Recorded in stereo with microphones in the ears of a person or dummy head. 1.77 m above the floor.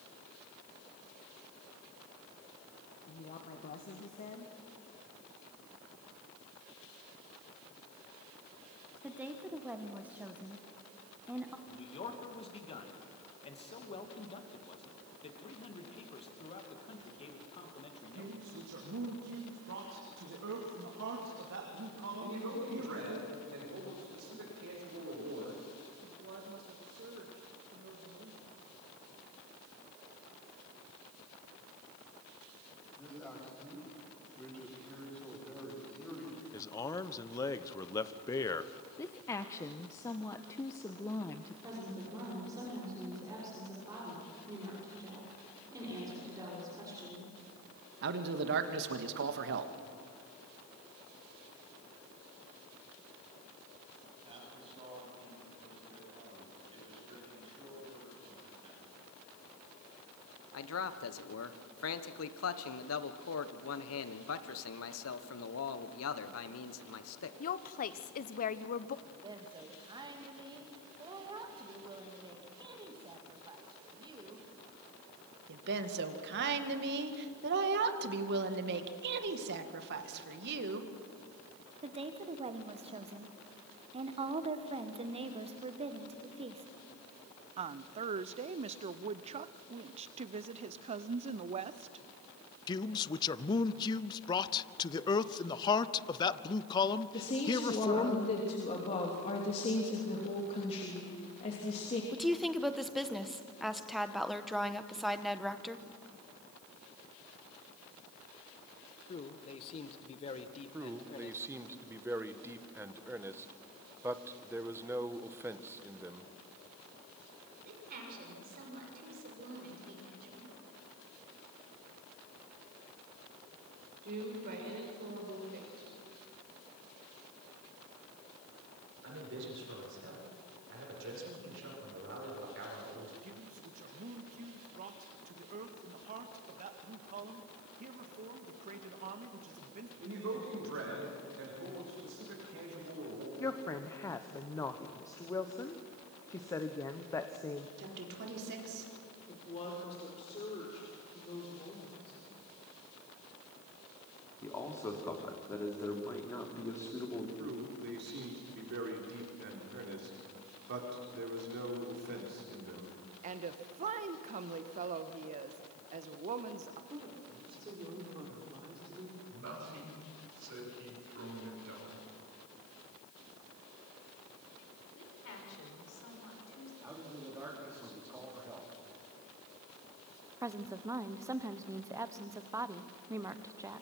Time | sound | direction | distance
3.1 | a woman speaking | 45° left (ahead or behind) | 1.7 m
9.0 | a woman speaking | 10° right (ahead or behind) | 1.1 m
11.7 | a man speaking | 35° left (ahead or behind) | 2.5 m
18.1 | a man speaking | 75° right (ahead or behind) | 2.5 m
22.2 | a man speaking | 75° right (ahead or behind) | 7.5 m
26.0 | a woman speaking | 55° right (ahead or behind) | 3 m
33.0 | a man speaking | 10° left (ahead or behind) | 8 m
36.5 | a man speaking | 20° left (ahead or behind) | 1.1 m
39.0 | a woman speaking | 15° left (ahead or behind) | 1.0 m
41.6 | a woman speaking | 20° right (ahead or behind) | 5.5 m
48.0 | a man speaking | 60° right (ahead or behind) | 1.5 m
54.2 | a man speaking | 30° right (ahead or behind) | 9.5 m
60.5 | a man speaking | 85° left | 1.4 m
67.4 | a woman speaking | 45° left (ahead or behind) | 1.0 m
69.0 | a woman speaking | 25° right (ahead or behind) | 2.5 m
75.5 | a woman speaking | 60° right (ahead or behind) | 2 m
81.8 | a woman speaking | 35° right (ahead or behind) | 1.6 m
87.6 | a woman speaking | 30° right (ahead or behind) | 0.6 m
92.7 | a man speaking | 25° left (ahead or behind) | 0.7 m
97.1 | a woman speaking | 35° left (ahead or behind) | 3 m
102.1 | a woman speaking | centre (ahead or behind) | 0.9 m
109.1 | a man speaking | 35° left (ahead or behind) | 0.9 m
110.7 | a man speaking | 15° right (ahead or behind) | 0.9 m
117.7 | a woman speaking | 50° right (ahead or behind) | 6.5 m
124.0 | a woman speaking | 55° right (ahead or behind) | 5.5 m
129.0 | a man speaking | 70° right (ahead or behind) | 8 m
133.2 | a man speaking | 45° right (ahead or behind) | 1.9 m
140.0 | a man speaking | 75° right (ahead or behind) | 6.5 m
143.4 | a woman speaking | 20° left (ahead or behind) | 1.1 m
147.8 | a woman speaking | 60° right (ahead or behind) | 4.5 m
149.3 | a woman speaking | 35° left (ahead or behind) | 4.5 m
154.4 | a man speaking | 15° left (ahead or behind) | 3.5 m
157.4 | a man speaking | 65° right (ahead or behind) | 4 m
163.2 | a woman speaking | 40° right (ahead or behind) | 1.4 m
166.9 | a woman speaking | 30° right (ahead or behind) | 4.5 m
169.3 | a man speaking | 65° right (ahead or behind) | 8.5 m
174.9 | a woman speaking | 85° left | 6.5 m
176.8 | a man speaking | 15° right (ahead or behind) | 3.5 m
180.4 | a woman speaking | 20° right (ahead or behind) | 1.0 m